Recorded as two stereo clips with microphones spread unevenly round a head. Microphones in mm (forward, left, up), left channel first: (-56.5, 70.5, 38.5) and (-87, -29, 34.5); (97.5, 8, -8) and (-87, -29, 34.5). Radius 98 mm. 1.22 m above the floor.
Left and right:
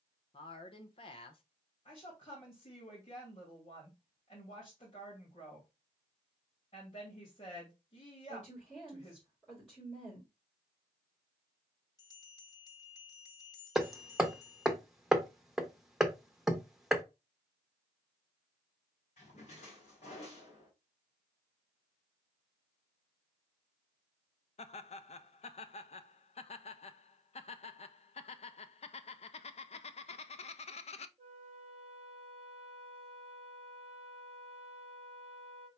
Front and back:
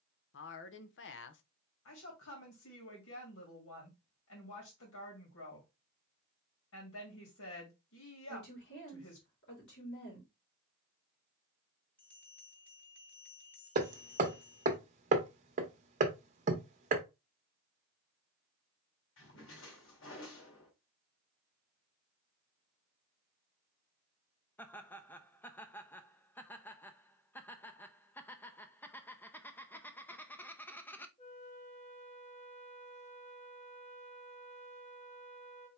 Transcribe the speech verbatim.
hard and fast. I shall come and see you again, little one, and watch the garden grow." And then he said, "Gee The up," two to hands his are the two men.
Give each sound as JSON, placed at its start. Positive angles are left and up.
{"t": 0.3, "sound": "a woman speaking", "azimuth_deg": 25, "distance_m": 0.7}
{"t": 1.9, "sound": "a woman speaking", "azimuth_deg": 15, "distance_m": 2.5}
{"t": 8.3, "sound": "a woman speaking", "azimuth_deg": -20, "distance_m": 3.0}
{"t": 12.0, "sound": "a bell", "azimuth_deg": 105, "distance_m": 1.2}
{"t": 13.8, "sound": "hammering", "azimuth_deg": 165, "distance_m": 0.9}
{"t": 19.2, "sound": "a splash", "azimuth_deg": 45, "distance_m": 1.7}
{"t": 24.6, "sound": "laughter", "azimuth_deg": 90, "distance_m": 0.6}
{"t": 31.2, "sound": "a flute", "azimuth_deg": -45, "distance_m": 1.4}